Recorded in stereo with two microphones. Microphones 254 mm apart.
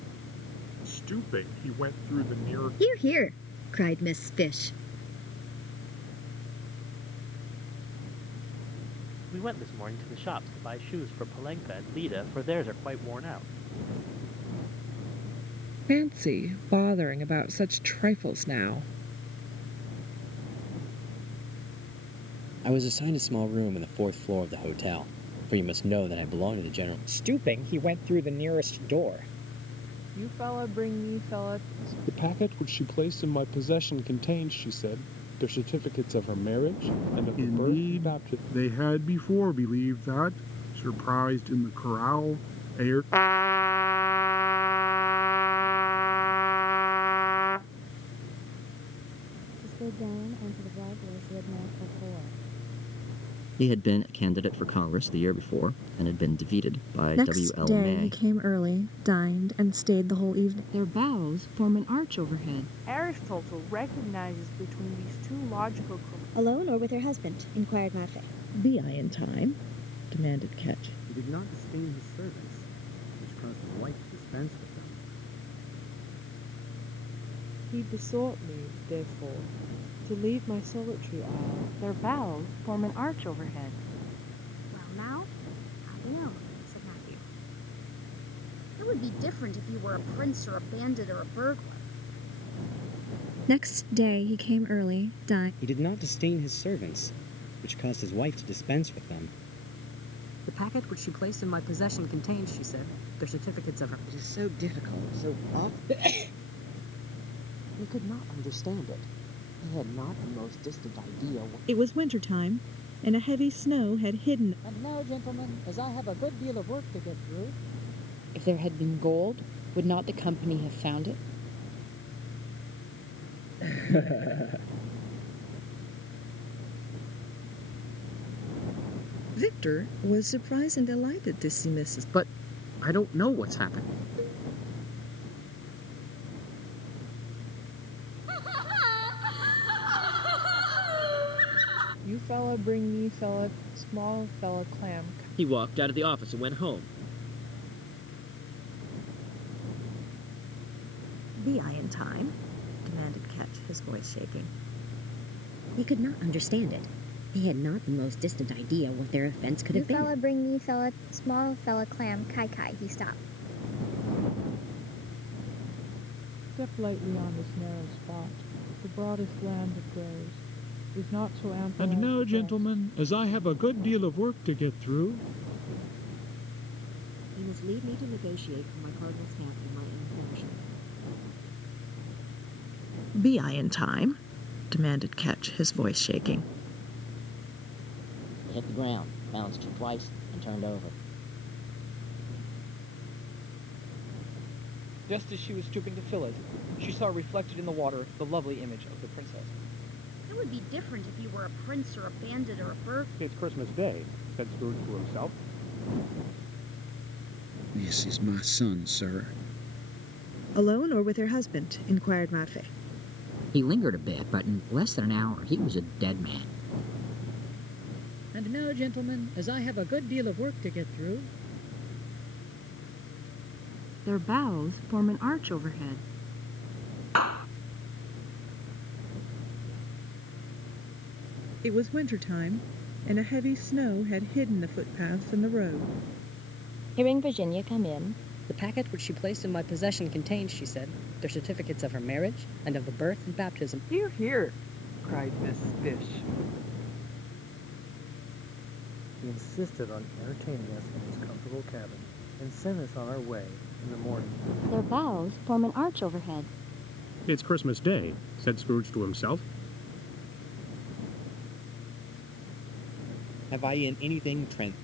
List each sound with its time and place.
0.8 s a man speaking: 85° left; by 2.7 s 80° left
2.8 s a woman speaking: 45° left (ahead or behind)
9.3 s a man speaking: 5° right (ahead or behind)
15.9 s a woman speaking: 35° right (ahead or behind)
22.6 s a man speaking: 20° right (ahead or behind)
27.1 s a man speaking: 35° right (ahead or behind)
30.1 s a woman speaking: 15° right (ahead or behind)
32.1 s a man speaking: 35° left (ahead or behind)
37.4 s a man speaking: 10° left (ahead or behind)
43.1 s a trumpet: 10° left (ahead or behind)
49.6 s a woman speaking: 20° right (ahead or behind)
53.6 s a man speaking: 30° left (ahead or behind)
57.2 s a woman speaking: 15° right (ahead or behind)
60.7 s a woman speaking: 25° right (ahead or behind)
62.9 s a woman speaking: centre (ahead or behind)
66.3 s a woman speaking: 45° right (ahead or behind)
68.5 s a woman speaking: 50° left (ahead or behind)
71.1 s a man speaking: 55° left (ahead or behind)
77.7 s a woman speaking: 10° right (ahead or behind)
81.8 s a woman speaking: 5° left (ahead or behind)
84.7 s a woman speaking: 80° left
88.8 s a woman speaking: 55° left (ahead or behind)
93.5 s a woman speaking: 60° right (ahead or behind)
95.6 s a man speaking: 40° left (ahead or behind)
100.5 s a man speaking: 80° left
104.1 s a man speaking: 45° right (ahead or behind)
105.9 s a sneeze: 40° right (ahead or behind)
107.8 s a woman speaking: 15° left (ahead or behind)
111.7 s a woman speaking: 25° right (ahead or behind)
114.6 s a man speaking: 25° left (ahead or behind)
118.3 s a woman speaking: 35° right (ahead or behind)
123.6 s laughter: 50° left (ahead or behind)
129.4 s a woman speaking: 55° left (ahead or behind)
132.1 s a man speaking: 15° left (ahead or behind)
134.2 s a cowbell: 90° right
138.3 s laughter: 20° right (ahead or behind)
142.1 s a woman speaking: 30° right (ahead or behind)
145.4 s a man speaking: 20° right (ahead or behind)
151.4 s a woman speaking: 65° right (ahead or behind)
155.8 s a woman speaking: 55° right (ahead or behind)
159.7 s a woman speaking: 35° left (ahead or behind)
166.6 s a woman speaking: 20° right (ahead or behind)
171.8 s a man speaking: 25° left (ahead or behind)
177.4 s a woman speaking: 70° right (ahead or behind)
183.1 s a woman speaking: centre (ahead or behind)
188.5 s a man speaking: 25° left (ahead or behind)
195.1 s a man speaking: 25° right (ahead or behind)
200.3 s a woman speaking: 55° right (ahead or behind)
203.2 s a man speaking: 25° right (ahead or behind)
207.7 s a man speaking: 50° right (ahead or behind)
210.6 s a woman speaking: 35° left (ahead or behind)
213.5 s a man speaking: 20° right (ahead or behind)
218.3 s a man speaking: 35° right (ahead or behind)
224.1 s a woman speaking: 10° right (ahead or behind)
227.2 s a clap: 85° right
231.6 s a woman speaking: 50° right (ahead or behind)
237.0 s a woman speaking: 5° right (ahead or behind)
238.5 s a man speaking: centre (ahead or behind)
243.9 s a woman speaking: 5° left (ahead or behind)
249.2 s a man speaking: 10° left (ahead or behind)
254.7 s a woman speaking: 5° right (ahead or behind)
257.3 s a man speaking: 20° left (ahead or behind)
263.5 s a man speaking: 20° left (ahead or behind)